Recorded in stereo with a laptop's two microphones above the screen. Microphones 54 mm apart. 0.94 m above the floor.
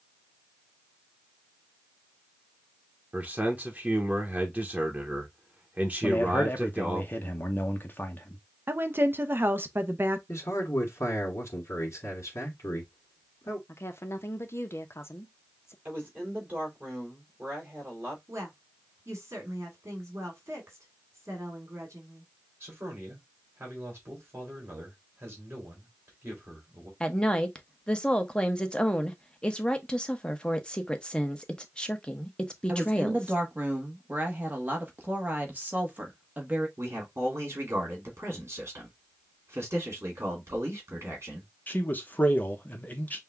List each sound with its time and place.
3.1 s a man speaking: 20° right (ahead or behind), 1.1 m
6.0 s a man speaking: 35° left (ahead or behind), 0.7 m
8.7 s a woman speaking: 45° right (ahead or behind), 0.6 m
10.3 s a man speaking: 65° left (ahead or behind), 1.7 m
13.7 s a woman speaking: 55° left (ahead or behind), 0.8 m
15.8 s a woman speaking: 40° right (ahead or behind), 2.5 m
18.3 s a woman speaking: 65° right (ahead or behind), 2 m
22.6 s a man speaking: 50° right (ahead or behind), 2.5 m
27.0 s a woman speaking: 20° left (ahead or behind), 1.0 m
32.7 s a woman speaking: 35° right (ahead or behind), 1.2 m
36.8 s a man speaking: 55° right (ahead or behind), 3 m
41.7 s a man speaking: 35° left (ahead or behind), 1.0 m